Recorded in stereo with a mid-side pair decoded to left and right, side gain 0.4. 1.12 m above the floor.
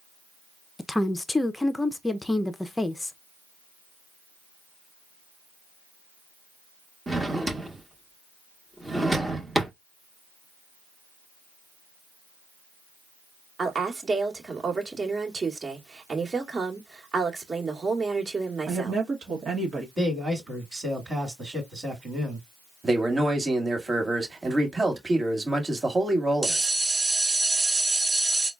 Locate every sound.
0.8 s a woman speaking: 15° left, 0.5 m
7.1 s a drawer: 15° right, 1.2 m
13.6 s a woman speaking: 35° right, 1.5 m
18.7 s a woman speaking: 50° right, 1.1 m
20.0 s a man speaking: 35° right, 1.7 m
22.8 s a man speaking: 30° right, 1.6 m
26.4 s a bell: 30° right, 0.8 m